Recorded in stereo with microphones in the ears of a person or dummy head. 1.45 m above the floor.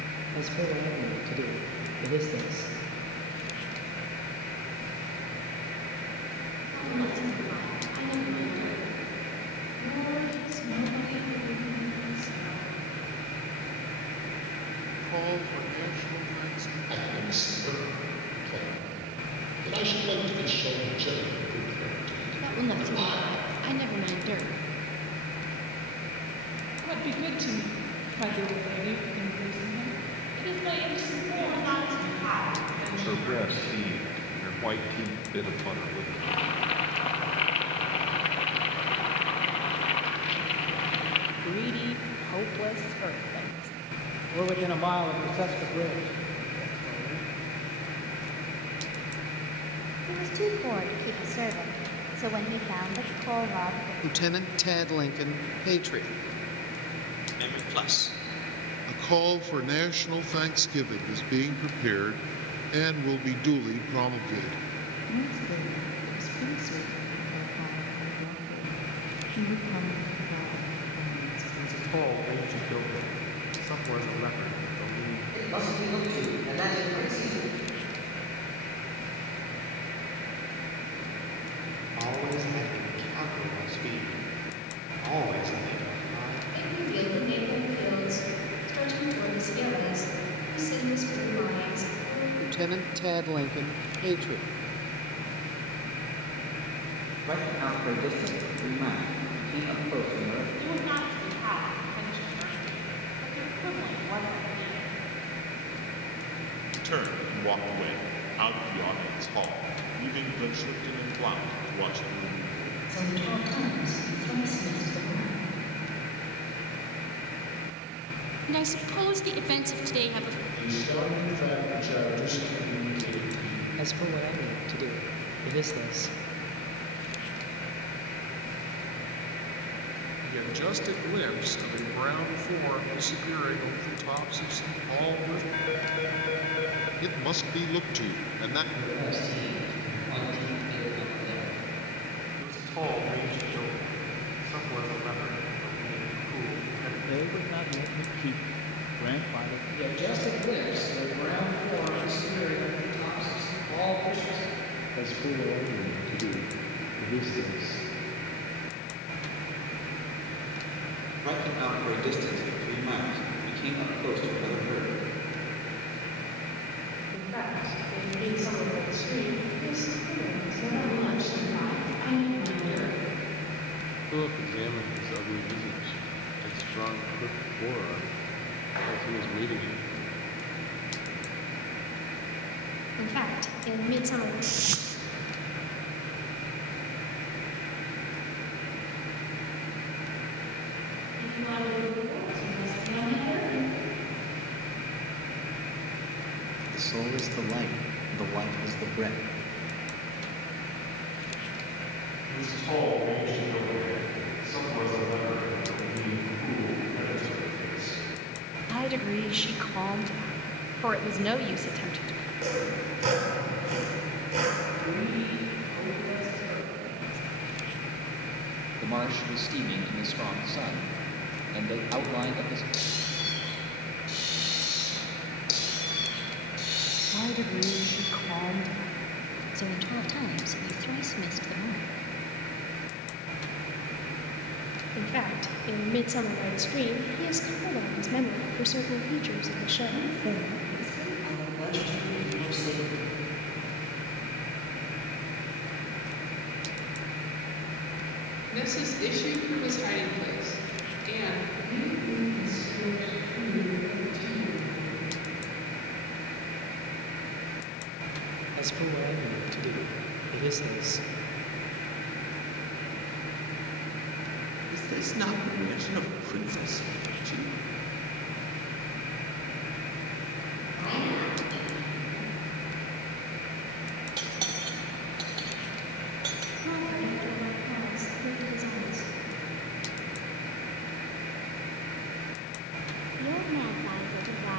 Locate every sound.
0.3 s a man speaking: 55° right (ahead or behind), 1.6 m
6.7 s a woman speaking: 80° right, 7.5 m
9.8 s a woman speaking: 90° left, 5 m
14.9 s a man speaking: 45° right (ahead or behind), 1.6 m
16.9 s a man speaking: 35° right (ahead or behind), 6 m
22.4 s a woman speaking: 45° right (ahead or behind), 1.7 m
26.8 s a woman speaking: 30° right (ahead or behind), 2.5 m
31.3 s a woman speaking: 65° right (ahead or behind), 6.5 m
33.0 s a man speaking: 15° left (ahead or behind), 2 m
36.1 s boiling: 35° left (ahead or behind), 1.6 m
41.4 s a woman speaking: 30° left (ahead or behind), 1.0 m
44.3 s a man speaking: 5° left (ahead or behind), 1.4 m
50.1 s a woman speaking: 15° right (ahead or behind), 1.8 m
54.0 s a man speaking: 70° left (ahead or behind), 0.7 m
57.4 s a man speaking: 80° left, 1.2 m
58.9 s a man speaking: 55° right (ahead or behind), 0.5 m
65.1 s a woman speaking: 75° left (ahead or behind), 1.7 m
71.6 s a man speaking: 70° left (ahead or behind), 1.5 m
75.3 s a man speaking: 10° right (ahead or behind), 8 m
82.0 s a man speaking: 35° right (ahead or behind), 3.5 m
86.5 s a woman speaking: 75° left (ahead or behind), 6.5 m
92.4 s a man speaking: 15° right (ahead or behind), 0.6 m
97.3 s a man speaking: 20° right (ahead or behind), 2.5 m
100.6 s a woman speaking: 20° right (ahead or behind), 4 m
106.7 s a man speaking: 60° right (ahead or behind), 1.8 m
112.9 s a woman speaking: 30° left (ahead or behind), 5.5 m
118.5 s a woman speaking: 70° right (ahead or behind), 1.4 m
120.5 s a man speaking: 90° left, 6 m
123.8 s a man speaking: 60° right (ahead or behind), 1.3 m
130.2 s a man speaking: 75° right (ahead or behind), 1.6 m
135.5 s a phone ringing: 40° left (ahead or behind), 1.3 m
137.0 s a man speaking: 65° left (ahead or behind), 1.0 m
138.7 s a man speaking: 30° right (ahead or behind), 9 m
142.4 s a man speaking: 10° right (ahead or behind), 4 m
147.1 s a man speaking: 80° left, 0.7 m
149.7 s a man speaking: 40° left (ahead or behind), 3 m
155.0 s a man speaking: 45° left (ahead or behind), 2 m
161.2 s a man speaking: 30° right (ahead or behind), 5 m
167.1 s a woman speaking: 15° left (ahead or behind), 5 m
170.7 s a woman speaking: 40° left (ahead or behind), 5.5 m
174.1 s a man speaking: 25° left (ahead or behind), 1.3 m
178.8 s a door slam: 55° left (ahead or behind), 7 m
183.0 s a woman speaking: 80° left, 2 m
184.4 s a whoosh: 45° right (ahead or behind), 0.8 m
191.2 s a woman speaking: 60° right (ahead or behind), 6 m
196.7 s a man speaking: 20° right (ahead or behind), 2 m
202.3 s a man speaking: 40° left (ahead or behind), 9.5 m
208.7 s a woman speaking: centre (ahead or behind), 1.4 m
212.4 s sawing: 40° right (ahead or behind), 4.5 m
214.8 s a woman speaking: 60° right (ahead or behind), 3 m
218.8 s a man speaking: 20° right (ahead or behind), 2.5 m
222.7 s a squeak: 45° left (ahead or behind), 5.5 m
227.1 s a woman speaking: 25° left (ahead or behind), 1.7 m
229.6 s a woman speaking: 45° left (ahead or behind), 1.3 m
235.0 s a woman speaking: 40° left (ahead or behind), 2 m
239.9 s a woman speaking: 25° right (ahead or behind), 1.8 m
241.2 s a woman speaking: 25° left (ahead or behind), 9.5 m
248.5 s a woman speaking: 45° left (ahead or behind), 4.5 m
251.6 s a woman speaking: 40° right (ahead or behind), 9 m
258.6 s a man speaking: 75° right (ahead or behind), 1.6 m
264.7 s a man speaking: 75° right (ahead or behind), 1.9 m
270.7 s a woman speaking: 55° left (ahead or behind), 9 m
274.2 s cutlery clinking: 25° right (ahead or behind), 1.5 m
276.6 s a woman speaking: 55° right (ahead or behind), 3.5 m
283.2 s a woman speaking: 60° right (ahead or behind), 1.0 m